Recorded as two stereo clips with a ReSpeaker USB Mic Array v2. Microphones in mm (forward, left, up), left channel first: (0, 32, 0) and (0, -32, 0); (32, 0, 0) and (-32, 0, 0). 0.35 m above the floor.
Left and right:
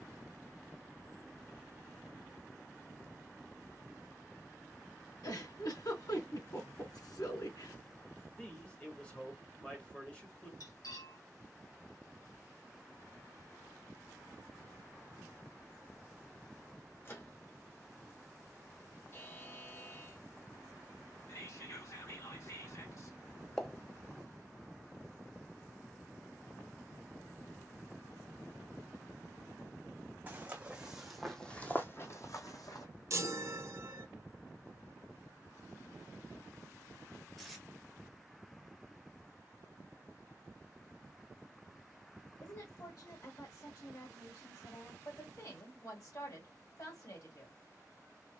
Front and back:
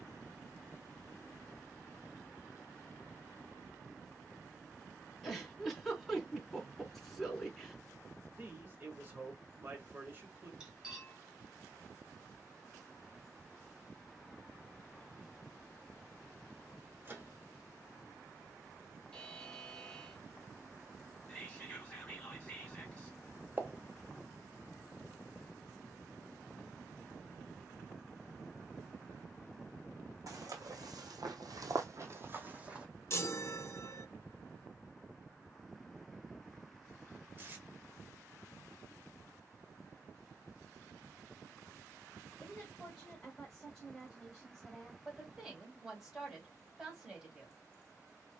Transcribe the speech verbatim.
I know, silly. These, it was hoped, might furnish a clue. Fortunate I've got such an imagination, said Anne. But the thing, once started, fascinated you.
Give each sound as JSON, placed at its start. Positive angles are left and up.
{"t": 5.2, "sound": "a giggle", "azimuth_deg": 85, "distance_m": 2.5}
{"t": 8.4, "sound": "a man speaking", "azimuth_deg": 150, "distance_m": 1.3}
{"t": 10.6, "sound": "cutlery clinking", "azimuth_deg": 100, "distance_m": 1.9}
{"t": 17.1, "sound": "a microwave", "azimuth_deg": 135, "distance_m": 1.3}
{"t": 19.1, "sound": "a buzzer", "azimuth_deg": 70, "distance_m": 0.8}
{"t": 21.3, "sound": "whispering", "azimuth_deg": 70, "distance_m": 2.5}
{"t": 23.6, "sound": "a pop", "azimuth_deg": 165, "distance_m": 0.7}
{"t": 30.3, "sound": "footsteps", "azimuth_deg": -155, "distance_m": 1.6}
{"t": 33.1, "sound": "a chime", "azimuth_deg": -50, "distance_m": 0.7}
{"t": 37.4, "sound": "tape being pulled", "azimuth_deg": -175, "distance_m": 1.3}
{"t": 42.4, "sound": "a woman speaking", "azimuth_deg": 80, "distance_m": 1.6}
{"t": 45.0, "sound": "a woman speaking", "azimuth_deg": 95, "distance_m": 2.5}